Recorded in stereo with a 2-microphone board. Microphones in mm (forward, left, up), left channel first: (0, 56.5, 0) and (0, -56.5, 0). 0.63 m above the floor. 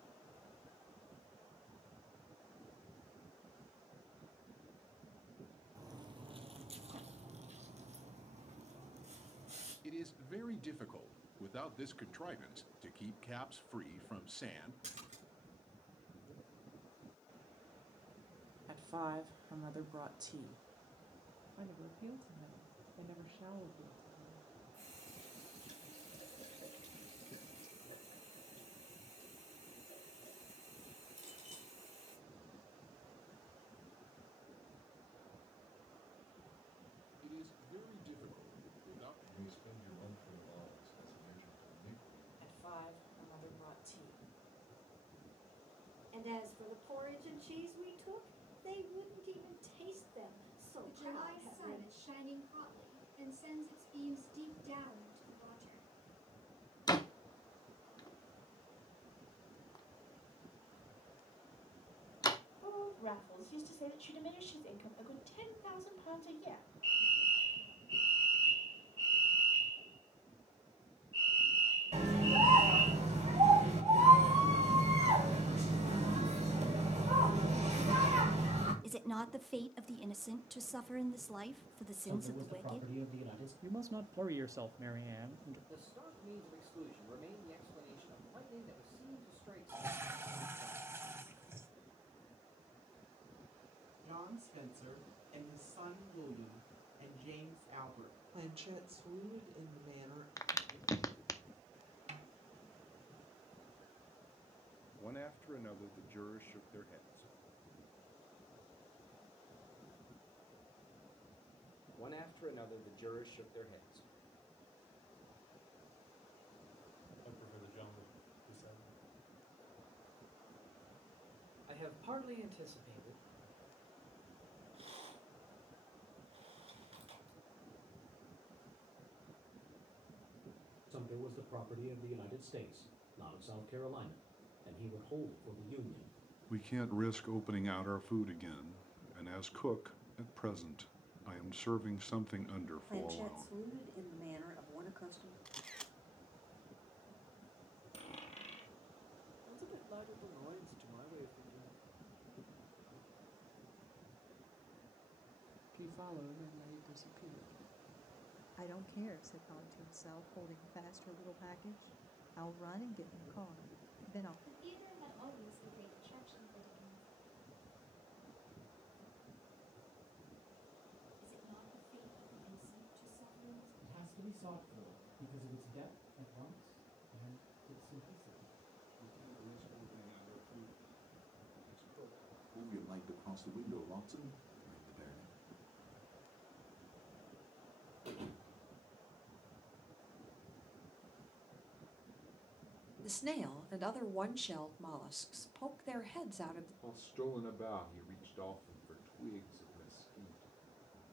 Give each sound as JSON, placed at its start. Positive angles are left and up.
{"t": 5.8, "sound": "footsteps", "side_deg": -30, "distance_m": 1.0}
{"t": 9.8, "sound": "a man speaking", "side_deg": 5, "distance_m": 0.7}
{"t": 14.8, "sound": "a splash", "side_deg": -85, "distance_m": 5.0}
{"t": 18.7, "sound": "a woman speaking", "side_deg": -35, "distance_m": 0.7}
{"t": 21.6, "sound": "a woman speaking", "side_deg": -50, "distance_m": 0.8}
{"t": 24.7, "sound": "a running tap", "side_deg": -85, "distance_m": 5.5}
{"t": 31.2, "sound": "a clink", "side_deg": -80, "distance_m": 4.0}
{"t": 37.2, "sound": "a man speaking", "side_deg": -50, "distance_m": 1.2}
{"t": 39.2, "sound": "a man speaking", "side_deg": 50, "distance_m": 2.5}
{"t": 42.4, "sound": "a woman speaking", "side_deg": 60, "distance_m": 2.5}
{"t": 46.1, "sound": "a woman speaking", "side_deg": -60, "distance_m": 2.5}
{"t": 50.9, "sound": "a woman speaking", "side_deg": -70, "distance_m": 6.0}
{"t": 56.9, "sound": "a door slam", "side_deg": 35, "distance_m": 0.8}
{"t": 62.6, "sound": "a woman speaking", "side_deg": 65, "distance_m": 2.5}
{"t": 66.8, "sound": "a fire alarm", "side_deg": -45, "distance_m": 3.0}
{"t": 71.9, "sound": "a scream", "side_deg": -70, "distance_m": 3.5}
{"t": 78.8, "sound": "a woman speaking", "side_deg": 0, "distance_m": 0.8}
{"t": 82.0, "sound": "a man speaking", "side_deg": -75, "distance_m": 4.5}
{"t": 83.6, "sound": "a man speaking", "side_deg": -25, "distance_m": 0.6}
{"t": 85.7, "sound": "a man speaking", "side_deg": -30, "distance_m": 1.4}
{"t": 89.7, "sound": "a toilet flushing", "side_deg": -20, "distance_m": 0.8}
{"t": 94.0, "sound": "a woman speaking", "side_deg": -70, "distance_m": 5.0}
{"t": 98.3, "sound": "a woman speaking", "side_deg": -55, "distance_m": 1.9}
{"t": 100.4, "sound": "a crack", "side_deg": 30, "distance_m": 0.7}
{"t": 102.1, "sound": "a snare drum", "side_deg": -65, "distance_m": 1.4}
{"t": 105.0, "sound": "a man speaking", "side_deg": 20, "distance_m": 0.8}
{"t": 112.0, "sound": "a man speaking", "side_deg": 40, "distance_m": 1.4}
{"t": 117.2, "sound": "a man speaking", "side_deg": 70, "distance_m": 2.5}
{"t": 121.7, "sound": "a man speaking", "side_deg": -65, "distance_m": 2.0}
{"t": 124.7, "sound": "a rattle", "side_deg": -60, "distance_m": 3.5}
{"t": 130.9, "sound": "a man speaking", "side_deg": -50, "distance_m": 2.0}
{"t": 136.5, "sound": "a man speaking", "side_deg": 5, "distance_m": 0.6}
{"t": 142.9, "sound": "a woman speaking", "side_deg": -20, "distance_m": 1.8}
{"t": 145.4, "sound": "a camera shutter", "side_deg": 5, "distance_m": 0.6}
{"t": 147.9, "sound": "a dropped coin", "side_deg": 65, "distance_m": 2.5}
{"t": 149.5, "sound": "a man speaking", "side_deg": -60, "distance_m": 1.1}
{"t": 155.7, "sound": "a woman speaking", "side_deg": -30, "distance_m": 1.0}
{"t": 158.6, "sound": "a woman speaking", "side_deg": 25, "distance_m": 0.5}
{"t": 164.4, "sound": "a woman speaking", "side_deg": -65, "distance_m": 3.5}
{"t": 171.2, "sound": "a woman speaking", "side_deg": -70, "distance_m": 5.5}
{"t": 173.8, "sound": "a man speaking", "side_deg": -65, "distance_m": 3.5}
{"t": 179.0, "sound": "a man speaking", "side_deg": -70, "distance_m": 3.0}
{"t": 182.5, "sound": "a man speaking", "side_deg": -30, "distance_m": 1.6}
{"t": 188.1, "sound": "a thud", "side_deg": -75, "distance_m": 4.5}
{"t": 193.0, "sound": "a woman speaking", "side_deg": 0, "distance_m": 1.2}
{"t": 196.8, "sound": "a man speaking", "side_deg": 20, "distance_m": 1.2}